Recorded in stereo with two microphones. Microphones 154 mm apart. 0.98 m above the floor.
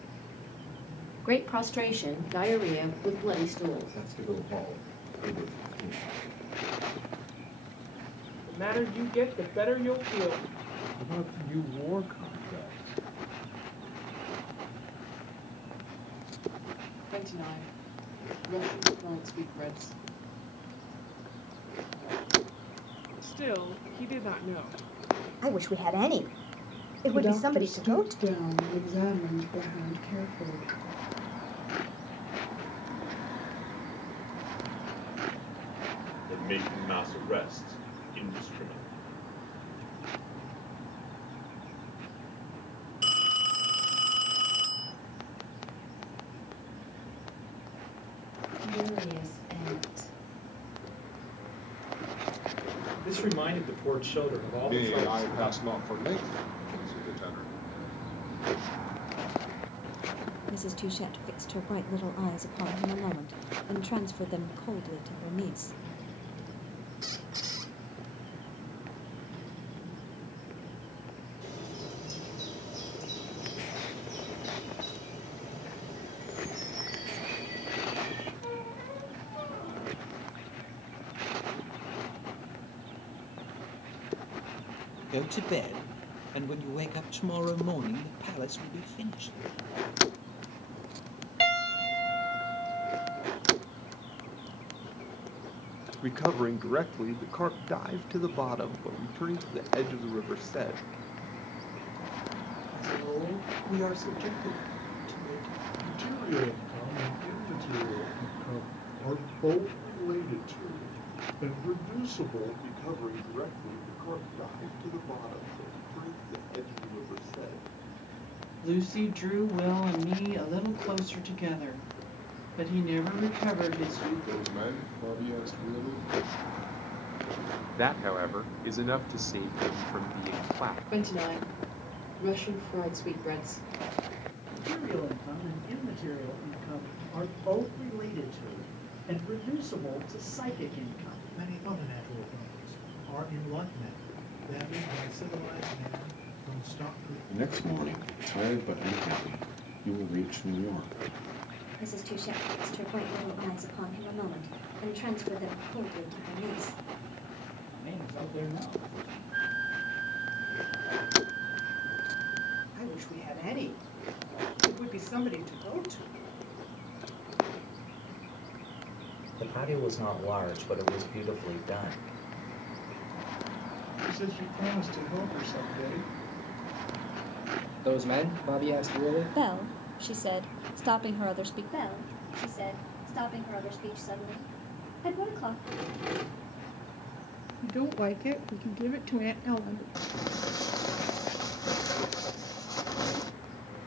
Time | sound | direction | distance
1.2 | a woman speaking | 15° left (ahead or behind) | 1.5 m
3.9 | a man speaking | 70° left (ahead or behind) | 3 m
8.5 | a woman speaking | 35° left (ahead or behind) | 1.4 m
11.0 | a man speaking | 15° left (ahead or behind) | 0.9 m
17.1 | a woman speaking | 65° left (ahead or behind) | 2.5 m
23.2 | a woman speaking | 60° left (ahead or behind) | 0.8 m
25.4 | a woman speaking | 25° right (ahead or behind) | 0.8 m
27.1 | a woman speaking | 40° left (ahead or behind) | 3.5 m
30.7 | a pop | 70° left (ahead or behind) | 1.4 m
36.3 | a man speaking | 80° left | 4 m
43.0 | a phone ringing | 60° right (ahead or behind) | 0.9 m
48.5 | a woman speaking | 55° left (ahead or behind) | 3.5 m
53.0 | a man speaking | 70° left (ahead or behind) | 3.5 m
54.5 | a man speaking | 25° left (ahead or behind) | 1.1 m
60.5 | a woman speaking | 35° left (ahead or behind) | 0.7 m
67.0 | a squeak | 25° right (ahead or behind) | 1.4 m
71.4 | a bird | 55° left (ahead or behind) | 3 m
78.4 | a squeak | 70° left (ahead or behind) | 2.5 m
85.1 | a man speaking | 45° left (ahead or behind) | 0.7 m
91.4 | a piano | 40° left (ahead or behind) | 1.5 m
96.0 | a man speaking | 5° left (ahead or behind) | 0.8 m
102.7 | a woman speaking | 50° left (ahead or behind) | 3 m
105.8 | a man speaking | 40° left (ahead or behind) | 3 m
112.6 | a man speaking | 50° left (ahead or behind) | 1.8 m
118.6 | a woman speaking | 75° left (ahead or behind) | 2.5 m
124.3 | a man speaking | 35° right (ahead or behind) | 1.4 m
127.8 | a man speaking | 20° right (ahead or behind) | 0.6 m
130.9 | a woman speaking | 65° left (ahead or behind) | 3.5 m
134.5 | a man speaking | 5° left (ahead or behind) | 2.5 m
141.3 | a man speaking | 55° left (ahead or behind) | 3 m
147.3 | a man speaking | 65° left (ahead or behind) | 1.7 m
151.8 | a woman speaking | 80° left | 3.5 m
157.7 | a man speaking | 60° left (ahead or behind) | 2.5 m
159.3 | a flute | 10° right (ahead or behind) | 0.6 m
162.8 | a woman speaking | 80° left | 4 m
169.4 | a man speaking | 60° left (ahead or behind) | 4 m
174.0 | a man speaking | 80° left | 4.5 m
177.8 | a man speaking | 40° right (ahead or behind) | 1.2 m
179.3 | a woman speaking | 35° right (ahead or behind) | 0.6 m
181.7 | a woman speaking | 65° left (ahead or behind) | 2.5 m
185.7 | a rattle | 10° right (ahead or behind) | 1.5 m
187.6 | a woman speaking | 70° left (ahead or behind) | 0.9 m
189.9 | crumpling | 25° left (ahead or behind) | 0.6 m